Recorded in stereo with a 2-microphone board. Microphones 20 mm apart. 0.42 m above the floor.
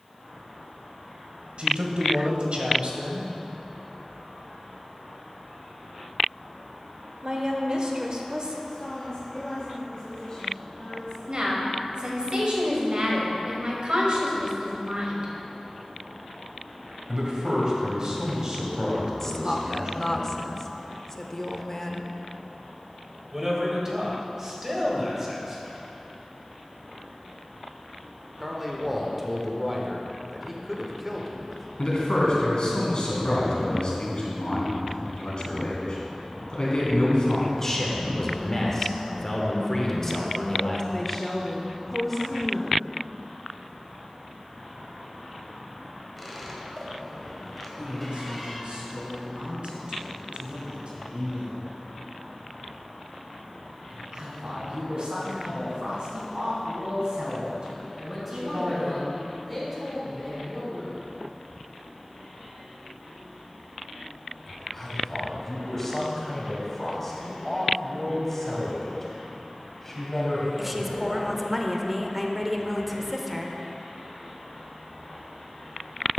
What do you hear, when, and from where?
1.6 s a man speaking: 60° right (ahead or behind), 1.6 m
7.2 s a woman speaking: 45° right (ahead or behind), 1.2 m
8.7 s a woman speaking: 50° left (ahead or behind), 2 m
11.3 s a woman speaking: 50° right (ahead or behind), 2.0 m
17.1 s a man speaking: 35° right (ahead or behind), 2.5 m
19.2 s a woman speaking: 20° left (ahead or behind), 0.9 m
23.3 s a man speaking: 20° right (ahead or behind), 2 m
28.4 s a man speaking: 5° right (ahead or behind), 1.2 m
31.8 s a man speaking: 50° left (ahead or behind), 3 m
37.6 s a man speaking: 20° left (ahead or behind), 1.5 m
40.9 s a woman speaking: 10° left (ahead or behind), 0.9 m
46.2 s a squeak: 5° left (ahead or behind), 1.6 m
47.8 s a man speaking: 75° right (ahead or behind), 3.5 m
53.9 s a man speaking: 50° right (ahead or behind), 3 m
58.0 s a man speaking: centre (ahead or behind), 3.5 m
64.5 s a man speaking: 10° left (ahead or behind), 2.5 m
70.6 s a woman speaking: 5° right (ahead or behind), 0.9 m